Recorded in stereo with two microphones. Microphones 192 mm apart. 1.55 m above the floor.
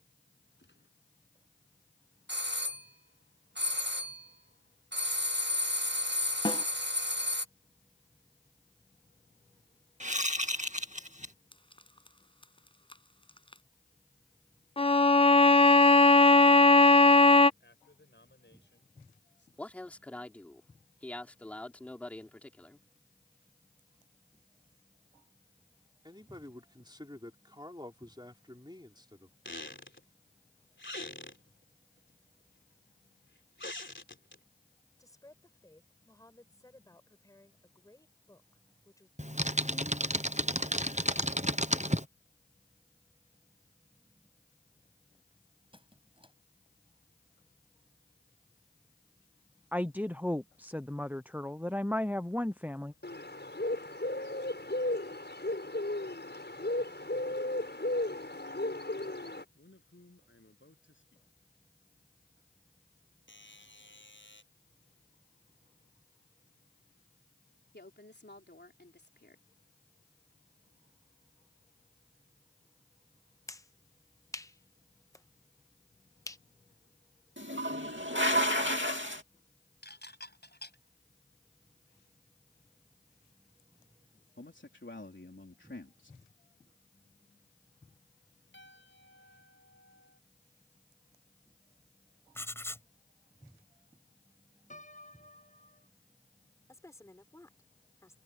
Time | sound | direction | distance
0.6 | a gunshot | 70° left (ahead or behind) | ?
2.3 | a doorbell | 70° right (ahead or behind) | ?
6.5 | a snare drum | 25° left (ahead or behind) | ?
10.0 | a whoosh | 40° right (ahead or behind) | ?
11.5 | frying | 25° left (ahead or behind) | ?
14.8 | a violin | 30° left (ahead or behind) | ?
17.6 | a man speaking | 70° left (ahead or behind) | ?
19.6 | a man speaking | 5° left (ahead or behind) | ?
26.1 | a man speaking | 25° right (ahead or behind) | ?
29.4 | a squeak | 80° left | ?
35.0 | a woman speaking | 20° left (ahead or behind) | ?
39.2 | typing on a keyboard | 40° right (ahead or behind) | ?
45.7 | a squeak | 30° right (ahead or behind) | ?
49.7 | a woman speaking | 10° right (ahead or behind) | ?
53.0 | a bird | 65° left (ahead or behind) | ?
59.5 | a man speaking | 85° left | ?
63.3 | a buzzer | 80° left | ?
67.7 | a woman speaking | 65° left (ahead or behind) | ?
73.5 | a finger snap | 15° left (ahead or behind) | ?
77.4 | a toilet flushing | 80° right | ?
79.8 | dishes clattering | 60° left (ahead or behind) | ?
84.4 | a man speaking | 75° left (ahead or behind) | ?
88.5 | a piano | 85° left | ?
92.3 | writing | 15° left (ahead or behind) | ?
94.7 | a piano | 40° left (ahead or behind) | ?
96.7 | a woman speaking | 15° left (ahead or behind) | ?